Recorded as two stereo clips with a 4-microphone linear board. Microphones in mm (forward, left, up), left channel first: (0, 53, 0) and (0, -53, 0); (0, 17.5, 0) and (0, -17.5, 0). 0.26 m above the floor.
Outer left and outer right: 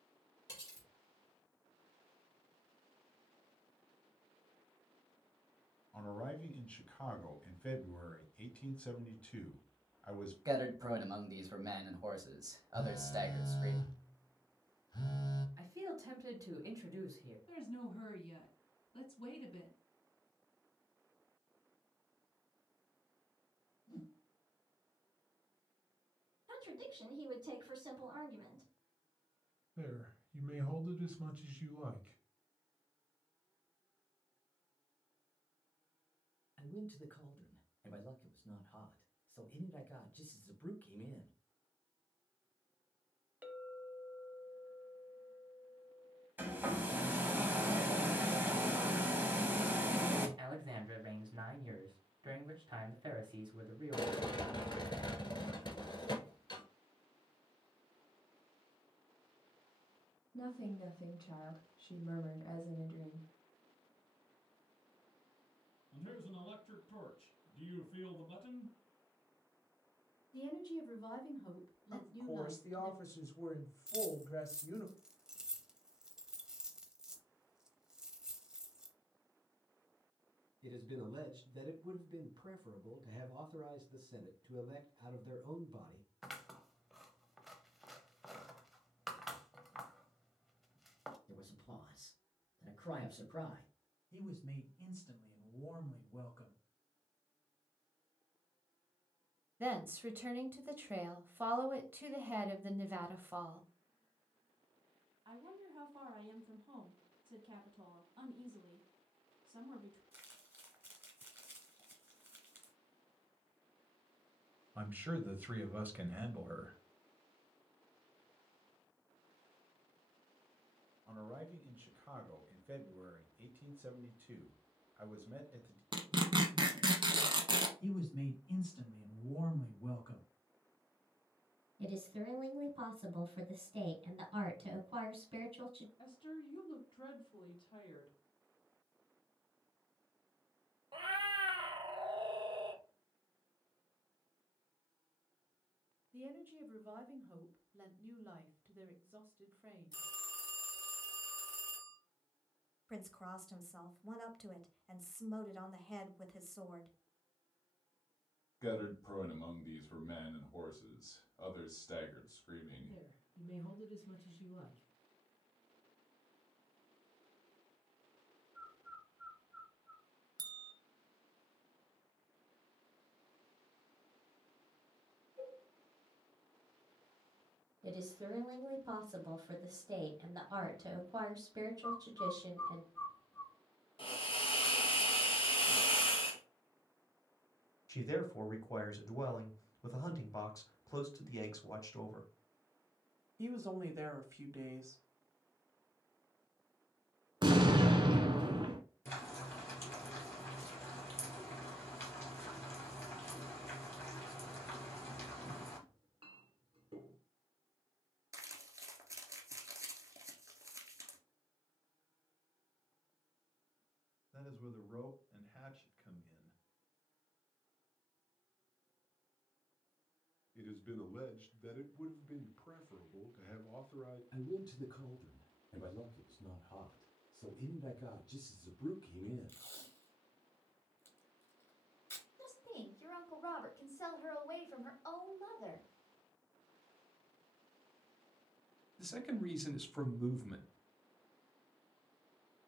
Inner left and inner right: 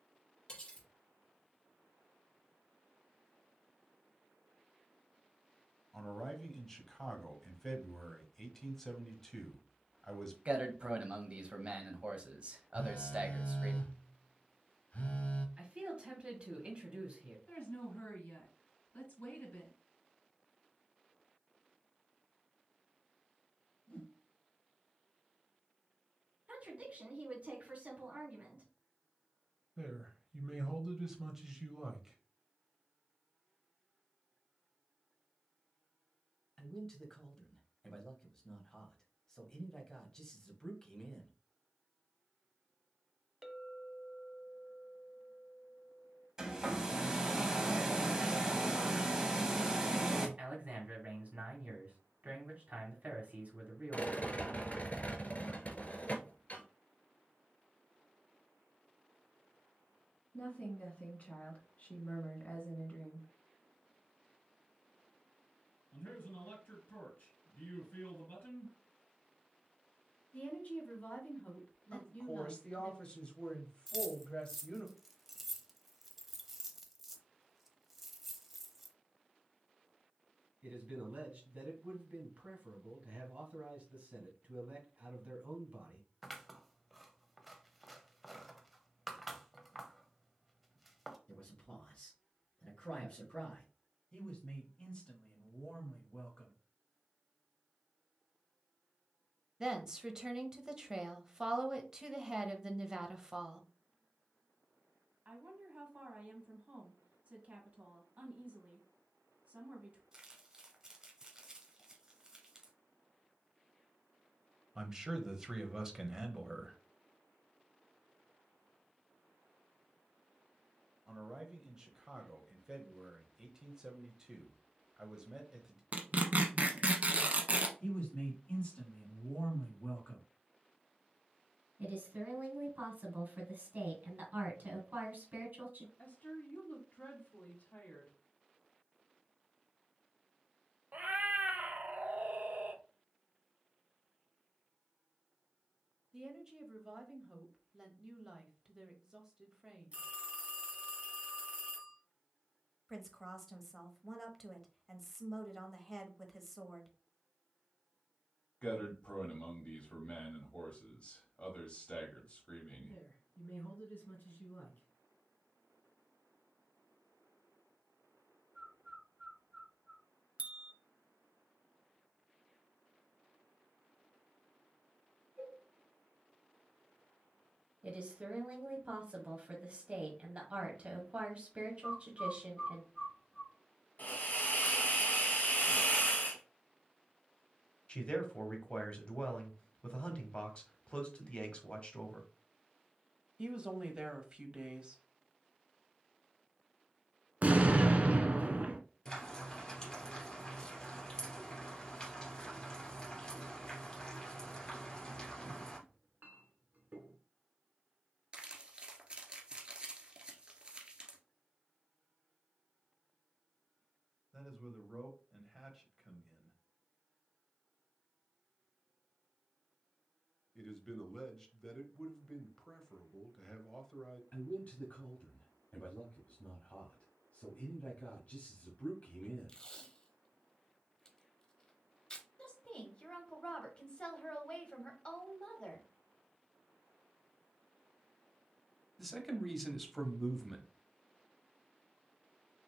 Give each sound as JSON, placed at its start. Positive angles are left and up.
{"t": 0.5, "sound": "cutlery clinking", "side_deg": 35, "distance_m": 2.5}
{"t": 5.9, "sound": "a man speaking", "side_deg": 10, "distance_m": 1.3}
{"t": 10.4, "sound": "a man speaking", "side_deg": -35, "distance_m": 1.1}
{"t": 12.8, "sound": "a phone buzzing", "side_deg": 45, "distance_m": 0.6}
{"t": 15.6, "sound": "a man speaking", "side_deg": -35, "distance_m": 1.9}
{"t": 17.5, "sound": "a woman speaking", "side_deg": 60, "distance_m": 3.5}
{"t": 23.9, "sound": "a whoosh", "side_deg": 40, "distance_m": 1.5}
{"t": 26.5, "sound": "a woman speaking", "side_deg": -40, "distance_m": 2.0}
{"t": 29.8, "sound": "a man speaking", "side_deg": -10, "distance_m": 1.0}
{"t": 36.6, "sound": "a man speaking", "side_deg": 15, "distance_m": 1.4}
{"t": 43.4, "sound": "a clink", "side_deg": -15, "distance_m": 0.8}
{"t": 46.4, "sound": "a hair dryer", "side_deg": -15, "distance_m": 1.2}
{"t": 50.4, "sound": "a man speaking", "side_deg": -50, "distance_m": 2.0}
{"t": 53.9, "sound": "a rattle", "side_deg": 45, "distance_m": 0.9}
{"t": 60.3, "sound": "a woman speaking", "side_deg": 45, "distance_m": 2.0}
{"t": 65.9, "sound": "a man speaking", "side_deg": 65, "distance_m": 3.5}
{"t": 70.3, "sound": "a woman speaking", "side_deg": 45, "distance_m": 2.0}
{"t": 71.9, "sound": "a woman speaking", "side_deg": 30, "distance_m": 1.6}
{"t": 73.9, "sound": "keys jangling", "side_deg": -5, "distance_m": 0.7}
{"t": 80.6, "sound": "a man speaking", "side_deg": -45, "distance_m": 2.0}
{"t": 86.2, "sound": "scissors", "side_deg": 0, "distance_m": 0.8}
{"t": 91.3, "sound": "a man speaking", "side_deg": 40, "distance_m": 2.0}
{"t": 94.1, "sound": "a man speaking", "side_deg": 25, "distance_m": 1.5}
{"t": 99.6, "sound": "a woman speaking", "side_deg": -20, "distance_m": 0.9}
{"t": 105.2, "sound": "a woman speaking", "side_deg": -50, "distance_m": 2.0}
{"t": 110.1, "sound": "crumpling", "side_deg": -20, "distance_m": 1.6}
{"t": 114.8, "sound": "a man speaking", "side_deg": -15, "distance_m": 1.0}
{"t": 121.1, "sound": "a man speaking", "side_deg": -15, "distance_m": 0.9}
{"t": 125.9, "sound": "tearing paper", "side_deg": -45, "distance_m": 1.0}
{"t": 127.8, "sound": "a man speaking", "side_deg": 40, "distance_m": 3.0}
{"t": 131.8, "sound": "a woman speaking", "side_deg": -60, "distance_m": 2.5}
{"t": 136.0, "sound": "a woman speaking", "side_deg": 50, "distance_m": 1.8}
{"t": 140.9, "sound": "a cat meowing", "side_deg": -50, "distance_m": 0.7}
{"t": 146.1, "sound": "a woman speaking", "side_deg": -20, "distance_m": 1.3}
{"t": 149.9, "sound": "a phone ringing", "side_deg": -40, "distance_m": 3.0}
{"t": 152.9, "sound": "a woman speaking", "side_deg": 0, "distance_m": 0.9}
{"t": 158.6, "sound": "a man speaking", "side_deg": 30, "distance_m": 1.4}
{"t": 162.9, "sound": "a man speaking", "side_deg": 65, "distance_m": 2.5}
{"t": 168.6, "sound": "a bird", "side_deg": -10, "distance_m": 1.0}
{"t": 170.4, "sound": "a bell", "side_deg": -40, "distance_m": 0.6}
{"t": 175.4, "sound": "a cowbell", "side_deg": -30, "distance_m": 2.0}
{"t": 177.8, "sound": "a woman speaking", "side_deg": -35, "distance_m": 1.6}
{"t": 181.8, "sound": "a bird", "side_deg": 25, "distance_m": 0.8}
{"t": 184.0, "sound": "a hiss", "side_deg": 55, "distance_m": 1.6}
{"t": 187.9, "sound": "a man speaking", "side_deg": 35, "distance_m": 1.3}
{"t": 193.4, "sound": "a woman speaking", "side_deg": -30, "distance_m": 1.1}
{"t": 197.4, "sound": "an explosion", "side_deg": -45, "distance_m": 0.7}
{"t": 199.1, "sound": "frying", "side_deg": 25, "distance_m": 2.0}
{"t": 205.9, "sound": "a clink", "side_deg": -60, "distance_m": 1.8}
{"t": 208.3, "sound": "crumpling", "side_deg": -30, "distance_m": 1.3}
{"t": 214.3, "sound": "a man speaking", "side_deg": -5, "distance_m": 1.3}
{"t": 220.6, "sound": "a man speaking", "side_deg": 15, "distance_m": 0.9}
{"t": 224.3, "sound": "a man speaking", "side_deg": 40, "distance_m": 1.4}
{"t": 229.5, "sound": "tape being pulled", "side_deg": 20, "distance_m": 1.0}
{"t": 232.4, "sound": "a woman speaking", "side_deg": 30, "distance_m": 1.4}
{"t": 239.0, "sound": "a man speaking", "side_deg": 0, "distance_m": 1.1}